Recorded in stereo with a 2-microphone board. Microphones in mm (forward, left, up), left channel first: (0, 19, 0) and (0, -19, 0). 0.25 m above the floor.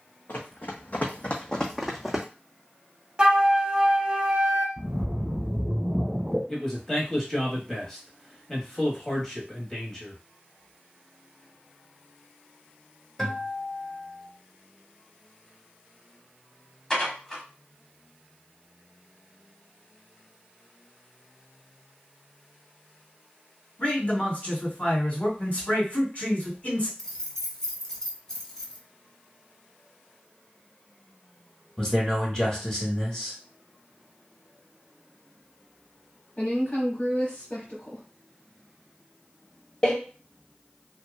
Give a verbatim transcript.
It was a thankless job at best, and full of hardship and danger. Raid the monsters with fire as workmen spray fruit trees with incense. Was there no injustice in this? An incongruous spectacle.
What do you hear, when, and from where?
0.3 s running footsteps: 65° left (ahead or behind), 0.9 m; by 2.3 s 10° right (ahead or behind), 0.7 m
3.2 s a flute: 25° right (ahead or behind), 0.5 m
4.8 s a splash: 30° right (ahead or behind), 0.6 m
6.5 s a man speaking: 10° left (ahead or behind), 0.9 m
13.2 s a guitar: 10° left (ahead or behind), 1.0 m
16.9 s dishes clattering: 15° left (ahead or behind), 0.9 m
23.8 s a man speaking: 45° left (ahead or behind), 2.0 m
27.0 s keys jangling: 15° left (ahead or behind), 0.6 m
31.8 s a man speaking: 20° left (ahead or behind), 1.1 m
36.4 s a woman speaking: 35° left (ahead or behind), 1.4 m
39.8 s a door slam: 20° left (ahead or behind), 0.9 m